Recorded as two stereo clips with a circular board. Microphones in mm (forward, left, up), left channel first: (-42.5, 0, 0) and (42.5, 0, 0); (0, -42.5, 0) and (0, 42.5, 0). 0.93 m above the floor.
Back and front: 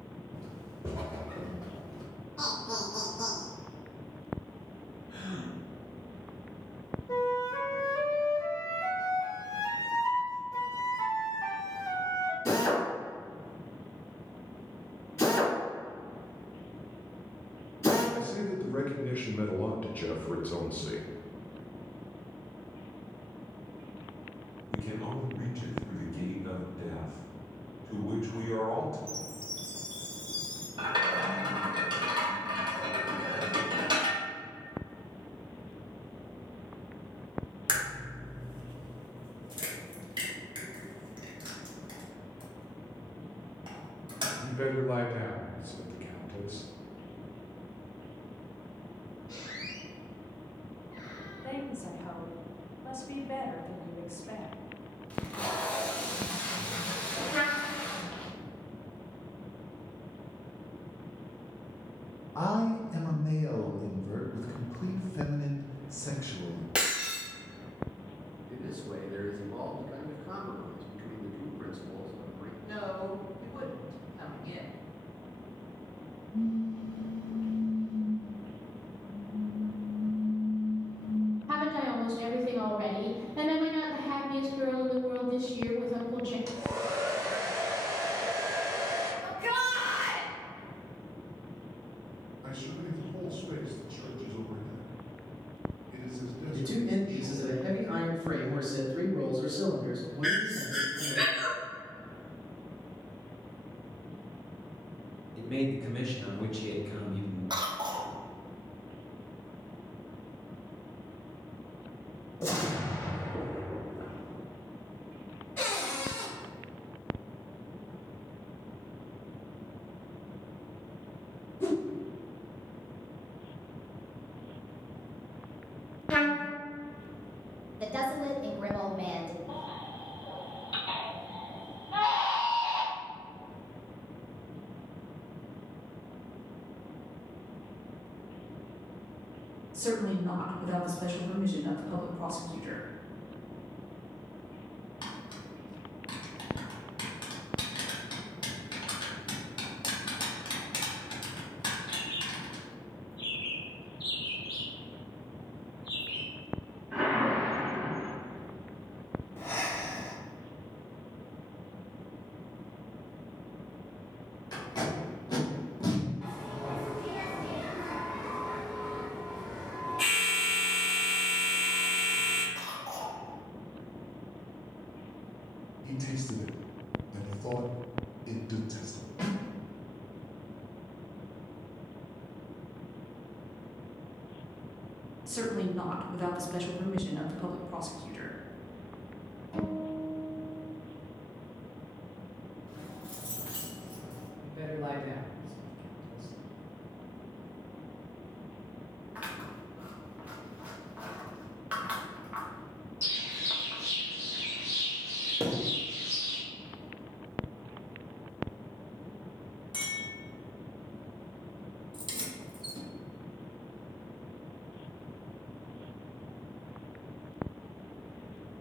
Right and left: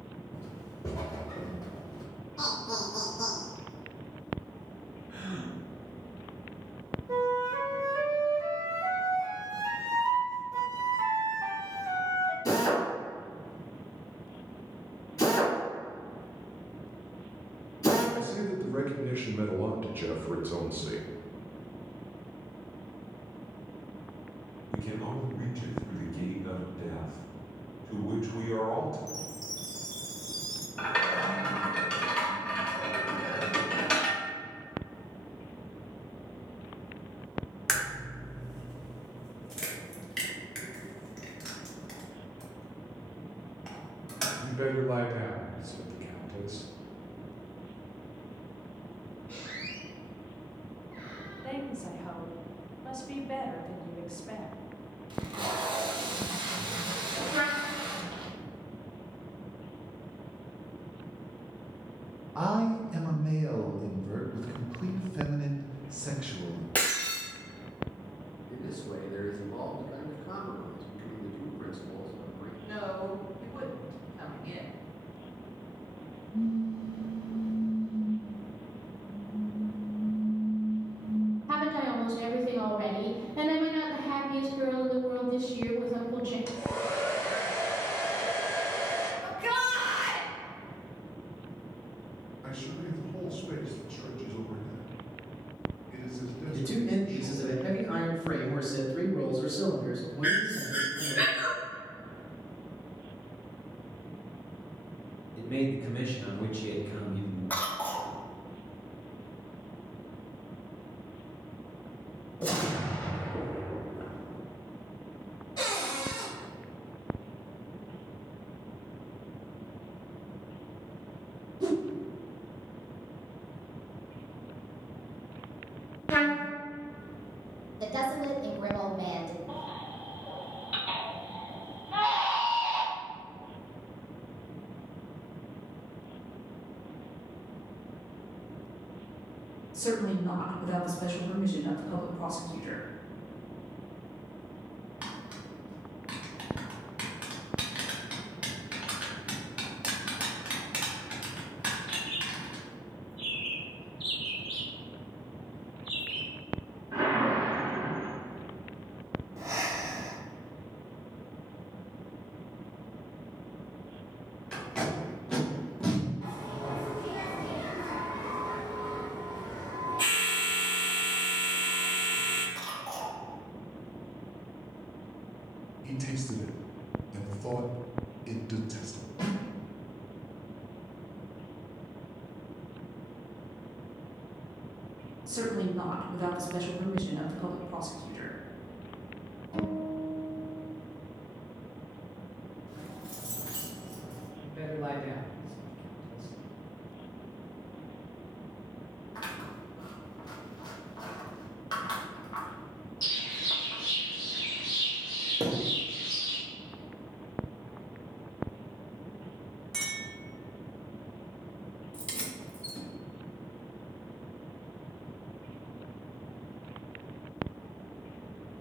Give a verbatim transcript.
Recognition meant a lot to Jeff for its own sake. We can only reach it through the gate of death, to which we are all told. You better lie down, said the Countess. Things, I hope, must be better than you expect. I am a male invert with complete feminine sexual. In this way, there is involved a kind of compromise between the two principles of break. No, you wouldn't. Come again. Haven't I almost everything already? And am I not the happiest girl in the world this year with Uncle Jack? God! I survey the whole space that stretches overhead. It is as dense. The two end pieces of a heavy iron frame were set three rolls or cylinders, one in the center. It made the commission on which he had come even The desolate and grim old man did Certainly not without the special permission of the public prosecutor. He tasted it and thought it detestable. Certainly not without the special permission of the public prosecutor. Better lie down.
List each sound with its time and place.
0.3 s footsteps: 35° right, 1.9 m; by 2.0 s 95° right, 1.5 m
2.4 s laughter: 115° right, 0.8 m
5.1 s a gasp: 160° left, 2.0 m
7.1 s a flute: 135° left, 0.5 m
12.4 s a drill: 130° right, 1.8 m
18.1 s a man speaking: 125° left, 0.5 m
24.7 s a man speaking: 130° right, 1.4 m
29.1 s a chime: 105° left, 0.5 m
30.8 s a rattle: 15° right, 0.6 m
37.7 s a crack: 5° right, 0.9 m
44.4 s a man speaking: 120° left, 0.7 m
49.3 s a squeak: 160° right, 1.5 m
51.4 s a woman speaking: 160° right, 0.6 m
55.1 s tape being pulled: 105° left, 0.5 m
57.3 s a trumpet: 110° left, 0.9 m
62.4 s a man speaking: 160° left, 0.7 m
66.8 s breaking glass: 60° right, 0.7 m
68.5 s a man speaking: 75° right, 0.8 m
72.6 s a woman speaking: 160° left, 1.7 m
76.3 s a pop: 110° right, 2.0 m
81.5 s a woman speaking: 55° left, 0.7 m
86.5 s a hair dryer: 40° right, 0.6 m
89.2 s a shout: 10° left, 0.7 m
92.4 s a man speaking: 10° right, 1.0 m
96.5 s a man speaking: 30° right, 1.0 m
100.2 s breathing: 80° left, 0.6 m
105.4 s a man speaking: 100° right, 0.9 m
107.5 s a cough: 20° right, 0.6 m
112.4 s an explosion: 150° right, 0.9 m
115.6 s a cupboard door: 115° right, 1.8 m
121.6 s a whoosh: 120° left, 0.8 m
126.1 s a trumpet: 120° right, 0.6 m
127.8 s a woman speaking: 70° left, 0.7 m
129.5 s a baby crying: 160° left, 1.4 m
139.7 s a woman speaking: 55° right, 1.3 m
145.0 s tapping: 165° left, 0.7 m
151.9 s a bird: straight behind, 1.5 m
156.9 s a whoosh: 85° left, 1.7 m
159.4 s breathing: 125° left, 0.5 m
164.5 s tape being pulled: 170° right, 0.9 m
166.2 s a bell: 90° right, 1.3 m
172.6 s a cough: straight behind, 0.6 m
175.8 s a man speaking: straight behind, 0.7 m
179.2 s a snare drum: 110° right, 1.4 m
185.3 s a woman speaking: 90° left, 0.8 m
189.5 s a guitar: 90° left, 1.5 m
192.7 s keys jangling: 105° right, 1.7 m
194.4 s a man speaking: 15° left, 0.9 m
199.2 s scissors: 70° right, 0.6 m
203.0 s a bird: 55° right, 1.1 m
205.4 s a thud: 55° left, 0.5 m
209.7 s a clink: 175° right, 1.0 m
211.9 s keys jangling: 15° right, 0.5 m